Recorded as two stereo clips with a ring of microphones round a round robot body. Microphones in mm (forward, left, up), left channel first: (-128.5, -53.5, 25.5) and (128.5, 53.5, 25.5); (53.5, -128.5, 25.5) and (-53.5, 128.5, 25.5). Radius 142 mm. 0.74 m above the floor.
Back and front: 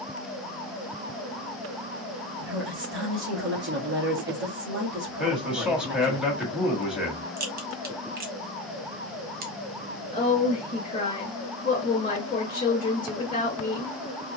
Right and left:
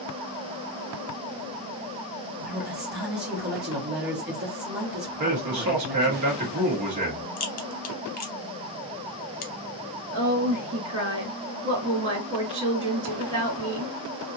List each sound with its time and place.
2.4 s a woman speaking: 65° left, 1.3 m
5.2 s a man speaking: 110° left, 1.4 m
7.4 s a crack: 20° right, 0.7 m
10.1 s a woman speaking: 145° left, 1.6 m